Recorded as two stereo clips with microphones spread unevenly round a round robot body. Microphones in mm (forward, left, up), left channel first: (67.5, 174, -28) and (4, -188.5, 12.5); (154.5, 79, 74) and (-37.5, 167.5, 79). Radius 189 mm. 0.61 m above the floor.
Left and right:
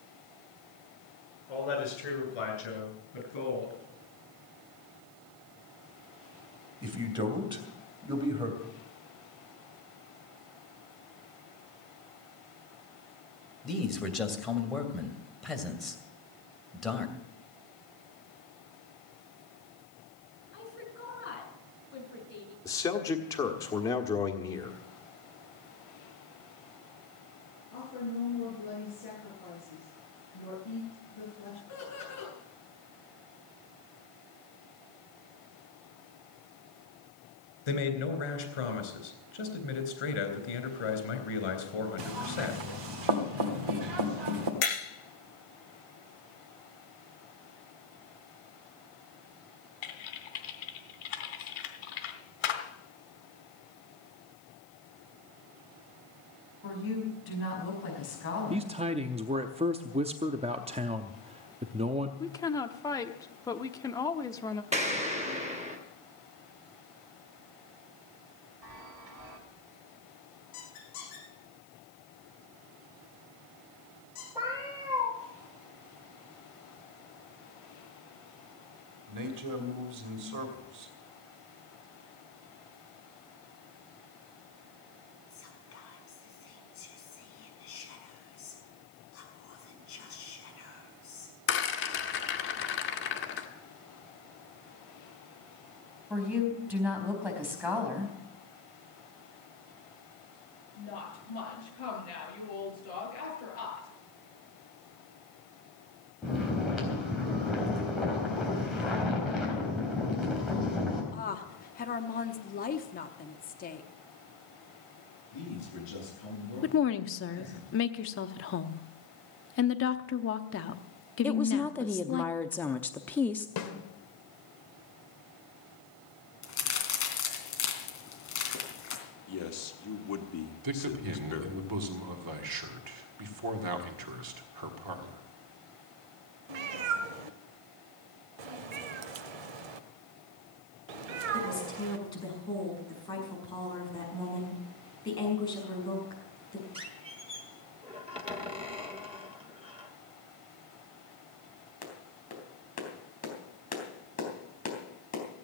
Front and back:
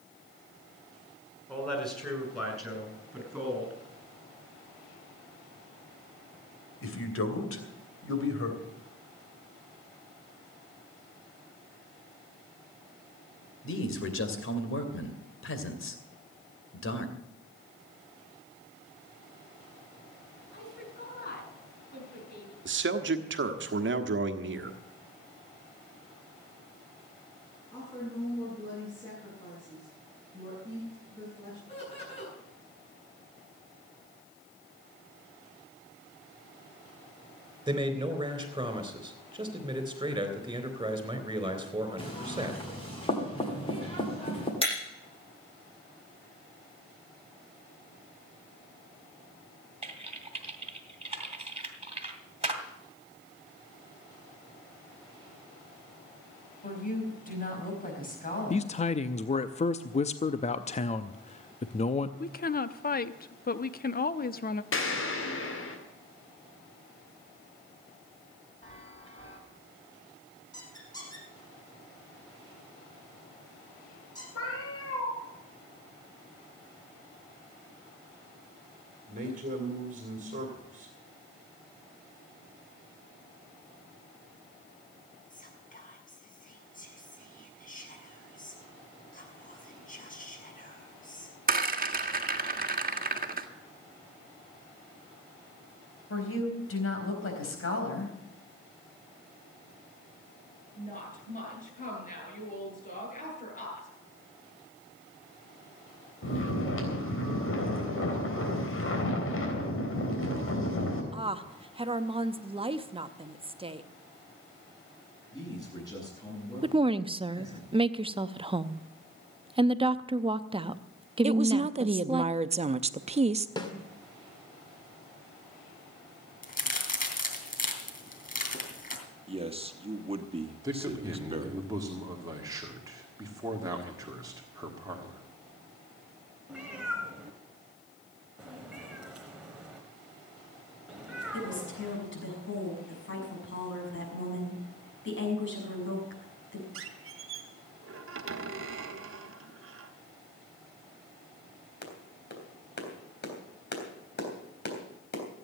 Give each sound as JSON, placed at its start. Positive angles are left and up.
{"t": 1.5, "sound": "a man speaking", "azimuth_deg": 60, "distance_m": 7.0}
{"t": 6.8, "sound": "a man speaking", "azimuth_deg": -20, "distance_m": 3.0}
{"t": 13.6, "sound": "a man speaking", "azimuth_deg": -10, "distance_m": 2.5}
{"t": 20.5, "sound": "a woman speaking", "azimuth_deg": 20, "distance_m": 5.5}
{"t": 22.6, "sound": "a man speaking", "azimuth_deg": 155, "distance_m": 1.4}
{"t": 27.7, "sound": "a woman speaking", "azimuth_deg": 45, "distance_m": 9.0}
{"t": 31.7, "sound": "laughter", "azimuth_deg": 35, "distance_m": 9.0}
{"t": 37.7, "sound": "a man speaking", "azimuth_deg": 85, "distance_m": 4.0}
{"t": 42.0, "sound": "knocking", "azimuth_deg": -90, "distance_m": 2.0}
{"t": 44.6, "sound": "breaking glass", "azimuth_deg": 40, "distance_m": 9.5}
{"t": 49.8, "sound": "typing on a keyboard", "azimuth_deg": 90, "distance_m": 2.5}
{"t": 56.6, "sound": "a woman speaking", "azimuth_deg": 25, "distance_m": 5.5}
{"t": 58.5, "sound": "a man speaking", "azimuth_deg": -30, "distance_m": 0.6}
{"t": 62.2, "sound": "a woman speaking", "azimuth_deg": 5, "distance_m": 0.9}
{"t": 64.7, "sound": "an explosion", "azimuth_deg": -25, "distance_m": 2.5}
{"t": 68.6, "sound": "a chime", "azimuth_deg": -90, "distance_m": 2.5}
{"t": 70.5, "sound": "a squeak", "azimuth_deg": 45, "distance_m": 6.0}
{"t": 74.3, "sound": "a cat meowing", "azimuth_deg": -20, "distance_m": 6.0}
{"t": 79.1, "sound": "a man speaking", "azimuth_deg": -145, "distance_m": 2.5}
{"t": 85.3, "sound": "whispering", "azimuth_deg": 25, "distance_m": 6.0}
{"t": 91.5, "sound": "a rattle", "azimuth_deg": 120, "distance_m": 1.7}
{"t": 96.1, "sound": "a woman speaking", "azimuth_deg": -15, "distance_m": 4.0}
{"t": 100.8, "sound": "a woman speaking", "azimuth_deg": 30, "distance_m": 10.0}
{"t": 106.2, "sound": "snoring", "azimuth_deg": -10, "distance_m": 3.5}
{"t": 111.1, "sound": "a woman speaking", "azimuth_deg": 110, "distance_m": 1.1}
{"t": 115.3, "sound": "a man speaking", "azimuth_deg": 50, "distance_m": 9.0}
{"t": 116.6, "sound": "a woman speaking", "azimuth_deg": 100, "distance_m": 0.8}
{"t": 121.2, "sound": "a woman speaking", "azimuth_deg": 145, "distance_m": 0.6}
{"t": 123.6, "sound": "a snare drum", "azimuth_deg": 45, "distance_m": 2.0}
{"t": 126.4, "sound": "a crack", "azimuth_deg": 25, "distance_m": 3.0}
{"t": 129.3, "sound": "a man speaking", "azimuth_deg": 100, "distance_m": 1.7}
{"t": 130.6, "sound": "a man speaking", "azimuth_deg": -130, "distance_m": 1.7}
{"t": 136.5, "sound": "a cat meowing", "azimuth_deg": -120, "distance_m": 0.8}
{"t": 141.3, "sound": "a woman speaking", "azimuth_deg": 0, "distance_m": 6.5}
{"t": 146.7, "sound": "a squeak", "azimuth_deg": 180, "distance_m": 1.2}
{"t": 151.8, "sound": "a clap", "azimuth_deg": 10, "distance_m": 3.5}